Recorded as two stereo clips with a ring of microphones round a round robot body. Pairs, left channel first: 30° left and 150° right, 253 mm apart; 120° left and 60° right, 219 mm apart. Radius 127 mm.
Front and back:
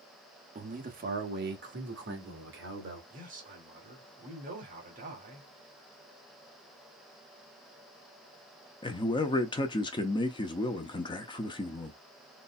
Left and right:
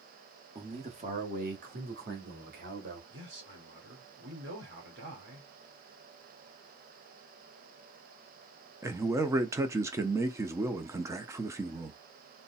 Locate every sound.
0.6 s a man speaking: 115° right, 0.8 m; by 3.0 s 105° right, 2.0 m
3.1 s a man speaking: 95° right, 1.9 m
8.8 s a man speaking: 5° right, 0.6 m